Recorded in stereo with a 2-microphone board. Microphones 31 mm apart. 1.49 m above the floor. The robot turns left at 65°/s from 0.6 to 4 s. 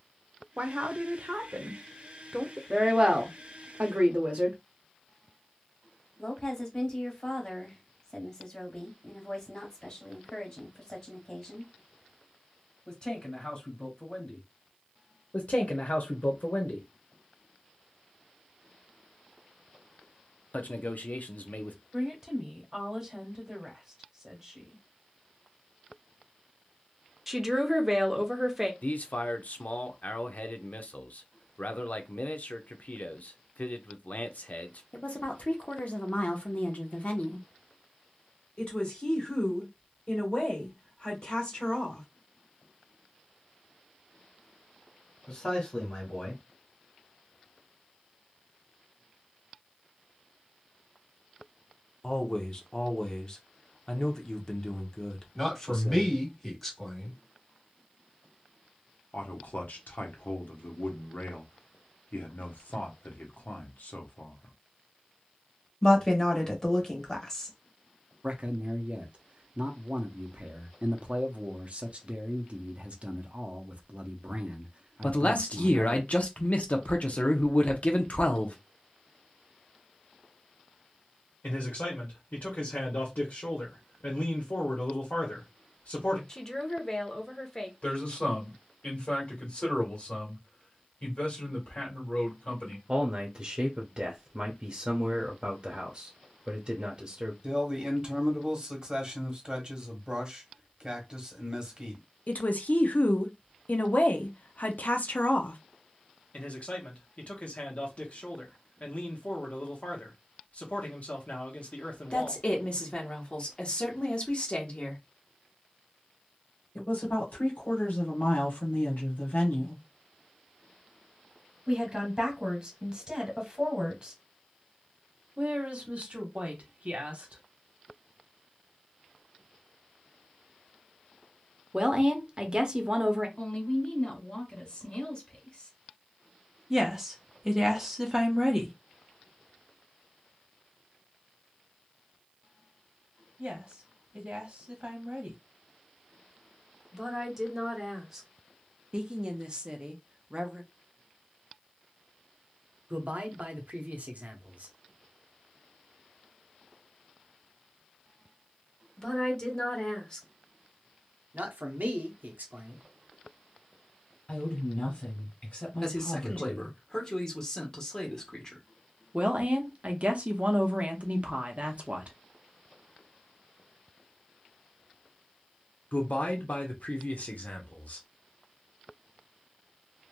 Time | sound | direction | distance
0.6 | a woman speaking | 60° right | 0.6 m
2.7 | a woman speaking | 20° right | 0.5 m
6.2 | a woman speaking | 30° left (ahead or behind) | 1.5 m
12.9 | a man speaking | 30° left (ahead or behind) | 1.6 m
15.3 | a man speaking | 60° left (ahead or behind) | 0.6 m
20.5 | a man speaking | 60° left (ahead or behind) | 0.6 m
21.9 | a woman speaking | 15° right (ahead or behind) | 1.4 m
27.3 | a woman speaking | 5° right (ahead or behind) | 0.8 m
28.8 | a man speaking | 60° left (ahead or behind) | 0.5 m
34.9 | a woman speaking | 55° left (ahead or behind) | 0.9 m
38.6 | a woman speaking | 45° left (ahead or behind) | 1.3 m
45.3 | a man speaking | 40° left (ahead or behind) | 1.3 m
52.0 | a man speaking | 25° left (ahead or behind) | 0.6 m
55.4 | a man speaking | 5° left (ahead or behind) | 1.4 m
59.1 | a man speaking | 75° left (ahead or behind) | 0.9 m
65.8 | a woman speaking | 20° left (ahead or behind) | 1.3 m
68.2 | a man speaking | 40° right (ahead or behind) | 0.6 m
75.0 | a man speaking | 50° left (ahead or behind) | 0.6 m
81.4 | a man speaking | 75° left (ahead or behind) | 1.0 m
86.3 | a woman speaking | 20° left (ahead or behind) | 0.8 m
87.8 | a man speaking | 50° left (ahead or behind) | 1.5 m
92.9 | a man speaking | 30° right (ahead or behind) | 0.6 m
97.4 | a man speaking | 30° right (ahead or behind) | 1.3 m
102.3 | a woman speaking | 65° left (ahead or behind) | 0.5 m
106.3 | a man speaking | 45° left (ahead or behind) | 1.0 m
112.1 | a woman speaking | 35° left (ahead or behind) | 1.1 m
116.8 | a woman speaking | 80° left | 1.2 m
121.7 | a woman speaking | 20° right (ahead or behind) | 1.6 m
125.4 | a woman speaking | 50° right (ahead or behind) | 1.0 m
131.7 | a woman speaking | 30° right (ahead or behind) | 0.7 m
133.4 | a woman speaking | 35° left (ahead or behind) | 1.6 m
136.7 | a woman speaking | 10° right (ahead or behind) | 0.7 m
143.4 | a woman speaking | 40° right (ahead or behind) | 1.1 m
146.9 | a woman speaking | 20° right (ahead or behind) | 1.1 m
148.9 | a woman speaking | 30° right (ahead or behind) | 0.7 m
152.9 | a man speaking | 55° right (ahead or behind) | 0.7 m
159.0 | a woman speaking | 25° left (ahead or behind) | 1.1 m
161.3 | a man speaking | 85° right | 0.7 m
164.3 | a woman speaking | 55° left (ahead or behind) | 1.7 m
165.8 | a man speaking | 20° left (ahead or behind) | 1.1 m
169.1 | a woman speaking | 50° right (ahead or behind) | 0.7 m
175.9 | a man speaking | 55° left (ahead or behind) | 0.8 m